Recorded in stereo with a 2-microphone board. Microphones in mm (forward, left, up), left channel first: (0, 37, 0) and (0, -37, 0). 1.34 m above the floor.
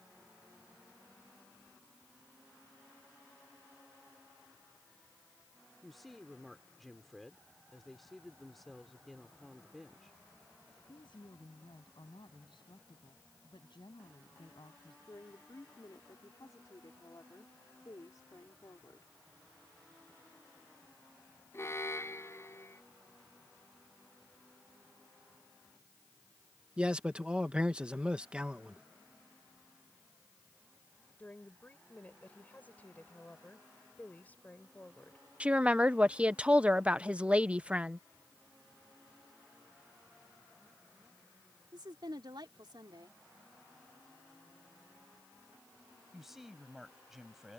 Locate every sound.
5.8 s a woman speaking: centre (ahead or behind)
10.9 s a woman speaking: 80° left
15.1 s a woman speaking: 50° left (ahead or behind)
21.5 s an alarm: 35° left (ahead or behind)
26.8 s a man speaking: 15° right (ahead or behind)
31.2 s a woman speaking: 20° left (ahead or behind)
35.4 s a woman speaking: 15° right (ahead or behind)
41.7 s a woman speaking: 70° right (ahead or behind)
46.1 s a woman speaking: 5° right (ahead or behind)